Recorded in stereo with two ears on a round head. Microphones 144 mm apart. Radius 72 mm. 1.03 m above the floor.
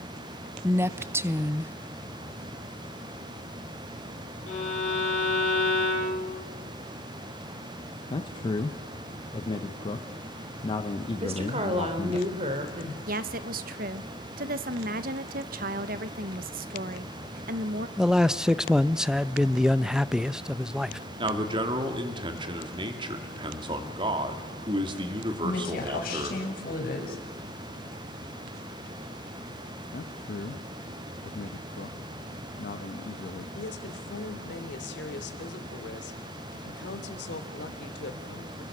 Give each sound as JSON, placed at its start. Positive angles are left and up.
{"t": 0.6, "sound": "a woman speaking", "side_deg": -15, "distance_m": 0.8}
{"t": 4.5, "sound": "a violin", "side_deg": 45, "distance_m": 6.0}
{"t": 8.1, "sound": "a man speaking", "side_deg": 30, "distance_m": 1.3}
{"t": 11.2, "sound": "a woman speaking", "side_deg": -35, "distance_m": 3.5}
{"t": 13.1, "sound": "a woman speaking", "side_deg": -55, "distance_m": 1.2}
{"t": 18.0, "sound": "a man speaking", "side_deg": -5, "distance_m": 0.5}
{"t": 21.2, "sound": "a man speaking", "side_deg": -30, "distance_m": 2.5}
{"t": 25.4, "sound": "a woman speaking", "side_deg": 60, "distance_m": 7.0}
{"t": 29.9, "sound": "a man speaking", "side_deg": 55, "distance_m": 1.6}
{"t": 33.5, "sound": "a woman speaking", "side_deg": 70, "distance_m": 3.0}